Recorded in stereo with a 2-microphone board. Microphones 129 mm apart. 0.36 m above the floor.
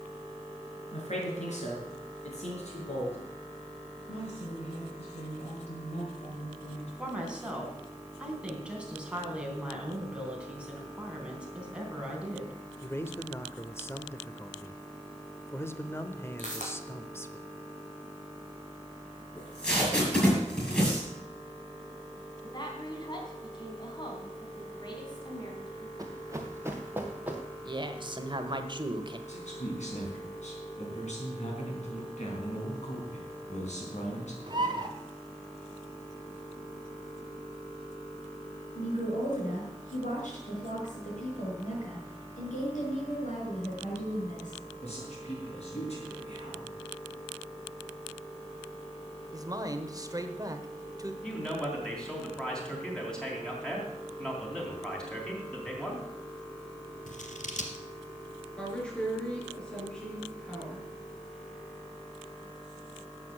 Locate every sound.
0.9 s a man speaking: 65° left (ahead or behind), 4.5 m; by 3.2 s 60° left (ahead or behind), 6 m
4.1 s a woman speaking: 60° left (ahead or behind), 6.5 m
7.0 s a woman speaking: 10° right (ahead or behind), 3 m
12.8 s a man speaking: 20° left (ahead or behind), 0.9 m
16.4 s a pop: 75° left (ahead or behind), 3.5 m
19.4 s tape being pulled: 10° left (ahead or behind), 7 m
22.4 s a woman speaking: 35° left (ahead or behind), 3.5 m
26.0 s running footsteps: 30° right (ahead or behind), 2.0 m; by 27.4 s 10° right (ahead or behind), 2.5 m
27.6 s a woman speaking: 35° right (ahead or behind), 1.3 m
29.3 s a man speaking: 65° left (ahead or behind), 4.5 m
34.5 s a bird: 35° right (ahead or behind), 1.4 m
38.8 s a woman speaking: 75° left (ahead or behind), 6 m
44.8 s a man speaking: 55° left (ahead or behind), 6.5 m
49.3 s a man speaking: 30° right (ahead or behind), 1.1 m
51.2 s a man speaking: 5° left (ahead or behind), 3.5 m
57.1 s scissors: 75° left (ahead or behind), 1.5 m
58.6 s a woman speaking: 5° left (ahead or behind), 5 m